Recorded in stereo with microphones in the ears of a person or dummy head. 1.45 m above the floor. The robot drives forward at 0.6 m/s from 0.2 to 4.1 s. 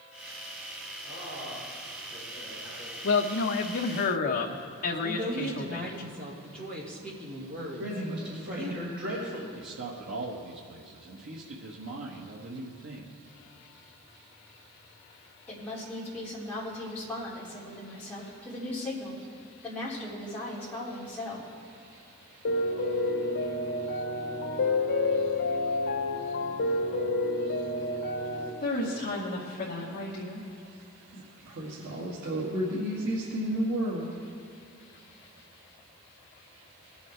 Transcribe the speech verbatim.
Well, you know, I have given her uh, every Although educational advantage. Himself the joy of speaking in words. Reggie must have frightened her dreadfully. He stopped at all of these places and feasted his mind on the new thing. It must needs be some novelty respond, I said within myself, to the new signal. The master with his eye is following so. There is time enough for that, my dear. Of course, I always thought it were the easiest thing in the world.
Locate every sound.
1.0 s a man speaking: 45° right (ahead or behind), 5 m; by 2.9 s 40° right (ahead or behind), 6 m
3.0 s a man speaking: 70° left (ahead or behind), 0.9 m; by 6.0 s 45° left (ahead or behind), 1.2 m
5.0 s a woman speaking: 45° right (ahead or behind), 2.5 m
7.8 s a man speaking: 55° right (ahead or behind), 4.5 m
9.6 s a man speaking: 70° right (ahead or behind), 1.4 m
15.5 s a woman speaking: 5° left (ahead or behind), 3.5 m
22.4 s a piano: 55° left (ahead or behind), 2.5 m
28.6 s a woman speaking: 35° left (ahead or behind), 2 m
31.1 s a woman speaking: 75° right (ahead or behind), 2.5 m